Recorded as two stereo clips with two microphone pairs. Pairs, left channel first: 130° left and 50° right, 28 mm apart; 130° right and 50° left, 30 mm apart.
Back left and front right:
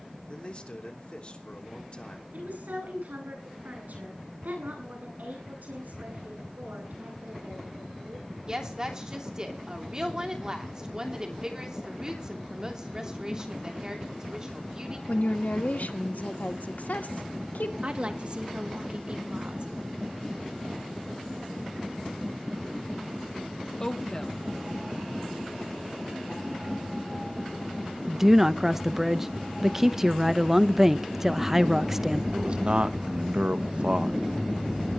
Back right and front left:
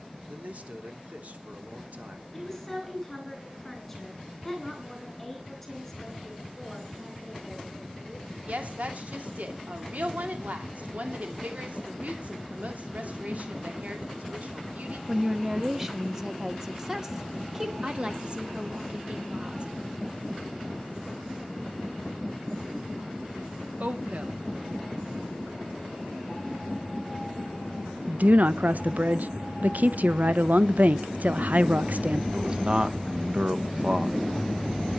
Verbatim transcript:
Then they stood and fished for a long time. It was so encumbered with furniture that not more than eight or ten square feet of floor could have carried it. Yes, that's just it. A real one at last. One that invigorates the roots and promotes the restoration of the heritage original beauty. When your narrations have had success, keep. I'd like to see her walking eight miles. Oakville. Do not cross the bridge, but keep to your right along the bank till high rocks stand. Not endurable fog.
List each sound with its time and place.
0.3 s a man speaking: 85° left, 3.5 m
2.3 s a woman speaking: 45° right, 10 m
8.5 s a woman speaking: 20° left, 2.5 m
15.1 s a woman speaking: 125° left, 1.8 m
17.8 s a woman speaking: straight ahead, 2 m
23.8 s a woman speaking: 75° left, 1.4 m
28.1 s a woman speaking: 30° left, 0.8 m
32.3 s a man speaking: straight ahead, 1.3 m